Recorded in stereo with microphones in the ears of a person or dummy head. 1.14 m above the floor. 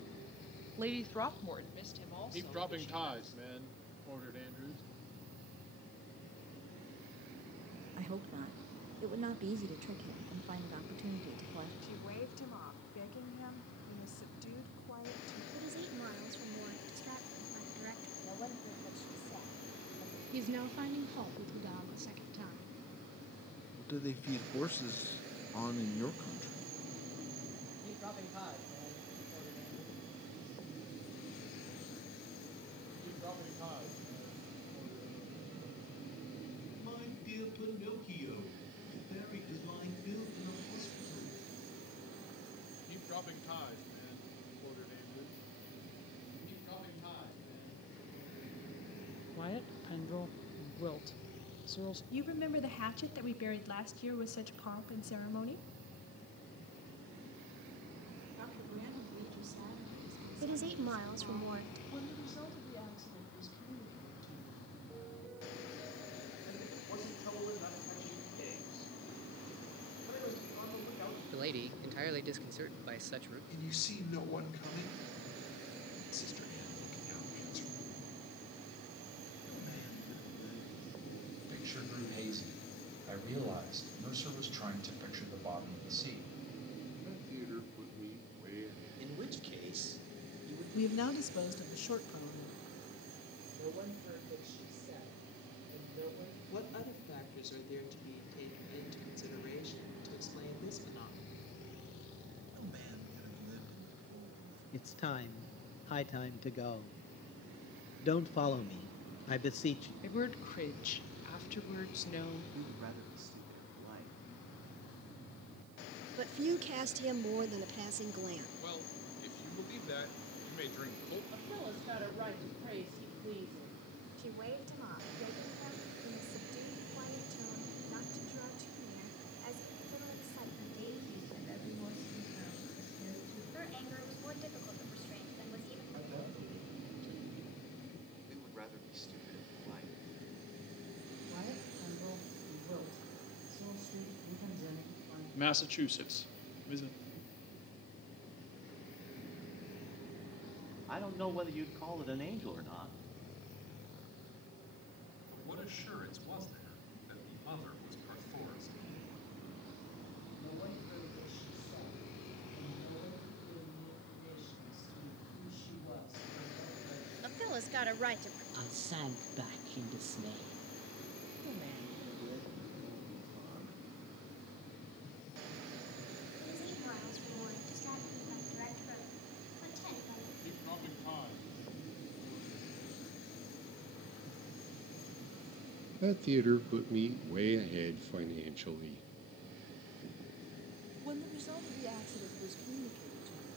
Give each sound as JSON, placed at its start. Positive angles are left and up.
{"t": 0.8, "sound": "a woman speaking", "side_deg": -20, "distance_m": 0.6}
{"t": 2.3, "sound": "a man speaking", "side_deg": -5, "distance_m": 1.8}
{"t": 8.0, "sound": "a woman speaking", "side_deg": -35, "distance_m": 0.8}
{"t": 11.8, "sound": "a woman speaking", "side_deg": 80, "distance_m": 1.6}
{"t": 15.5, "sound": "a woman speaking", "side_deg": -55, "distance_m": 1.0}
{"t": 18.2, "sound": "a woman speaking", "side_deg": 25, "distance_m": 2.0}
{"t": 20.3, "sound": "a woman speaking", "side_deg": -55, "distance_m": 1.1}
{"t": 23.8, "sound": "a man speaking", "side_deg": 5, "distance_m": 0.6}
{"t": 27.8, "sound": "a man speaking", "side_deg": -5, "distance_m": 4.5}
{"t": 33.0, "sound": "a man speaking", "side_deg": -20, "distance_m": 5.0}
{"t": 36.8, "sound": "a man speaking", "side_deg": 45, "distance_m": 9.5}
{"t": 42.9, "sound": "a man speaking", "side_deg": 50, "distance_m": 1.9}
{"t": 46.5, "sound": "a man speaking", "side_deg": 60, "distance_m": 9.5}
{"t": 49.4, "sound": "a woman speaking", "side_deg": 25, "distance_m": 0.6}
{"t": 52.1, "sound": "a woman speaking", "side_deg": 80, "distance_m": 2.0}
{"t": 58.4, "sound": "a woman speaking", "side_deg": -65, "distance_m": 5.5}
{"t": 60.4, "sound": "a woman speaking", "side_deg": -75, "distance_m": 1.7}
{"t": 61.9, "sound": "a woman speaking", "side_deg": 20, "distance_m": 5.5}
{"t": 64.9, "sound": "a piano", "side_deg": 0, "distance_m": 3.5}
{"t": 66.5, "sound": "a man speaking", "side_deg": 65, "distance_m": 6.0}
{"t": 71.3, "sound": "a man speaking", "side_deg": -50, "distance_m": 0.5}
{"t": 73.5, "sound": "a man speaking", "side_deg": 55, "distance_m": 4.0}
{"t": 79.5, "sound": "a man speaking", "side_deg": 85, "distance_m": 7.5}
{"t": 81.4, "sound": "a man speaking", "side_deg": -20, "distance_m": 6.5}
{"t": 87.0, "sound": "a man speaking", "side_deg": -15, "distance_m": 3.0}
{"t": 89.0, "sound": "a man speaking", "side_deg": -40, "distance_m": 4.0}
{"t": 90.7, "sound": "a woman speaking", "side_deg": 80, "distance_m": 1.4}
{"t": 93.5, "sound": "a woman speaking", "side_deg": -55, "distance_m": 4.0}
{"t": 96.5, "sound": "a woman speaking", "side_deg": 60, "distance_m": 3.0}
{"t": 102.5, "sound": "a man speaking", "side_deg": -85, "distance_m": 8.5}
{"t": 104.7, "sound": "a man speaking", "side_deg": 35, "distance_m": 0.6}
{"t": 110.0, "sound": "a woman speaking", "side_deg": 45, "distance_m": 1.5}
{"t": 112.5, "sound": "a man speaking", "side_deg": -80, "distance_m": 1.7}
{"t": 116.2, "sound": "a woman speaking", "side_deg": -40, "distance_m": 0.6}
{"t": 118.6, "sound": "a man speaking", "side_deg": 55, "distance_m": 1.5}
{"t": 121.3, "sound": "a woman speaking", "side_deg": -30, "distance_m": 2.5}
{"t": 124.2, "sound": "a woman speaking", "side_deg": -60, "distance_m": 3.5}
{"t": 130.6, "sound": "a woman speaking", "side_deg": 10, "distance_m": 10.0}
{"t": 133.5, "sound": "a woman speaking", "side_deg": 10, "distance_m": 6.0}
{"t": 135.9, "sound": "a man speaking", "side_deg": -60, "distance_m": 10.0}
{"t": 138.3, "sound": "a man speaking", "side_deg": 0, "distance_m": 3.0}
{"t": 141.3, "sound": "a woman speaking", "side_deg": -80, "distance_m": 4.5}
{"t": 145.3, "sound": "a woman speaking", "side_deg": 45, "distance_m": 1.5}
{"t": 150.9, "sound": "a man speaking", "side_deg": 0, "distance_m": 1.8}
{"t": 155.3, "sound": "a man speaking", "side_deg": 85, "distance_m": 6.5}
{"t": 160.4, "sound": "a woman speaking", "side_deg": 65, "distance_m": 6.0}
{"t": 167.2, "sound": "a woman speaking", "side_deg": -40, "distance_m": 0.6}
{"t": 168.5, "sound": "a man speaking", "side_deg": -40, "distance_m": 1.1}
{"t": 171.4, "sound": "a man speaking", "side_deg": -35, "distance_m": 2.5}
{"t": 176.4, "sound": "a woman speaking", "side_deg": 75, "distance_m": 8.0}
{"t": 180.4, "sound": "a man speaking", "side_deg": 45, "distance_m": 3.0}
{"t": 186.0, "sound": "a man speaking", "side_deg": -35, "distance_m": 0.8}
{"t": 191.0, "sound": "a woman speaking", "side_deg": -25, "distance_m": 1.3}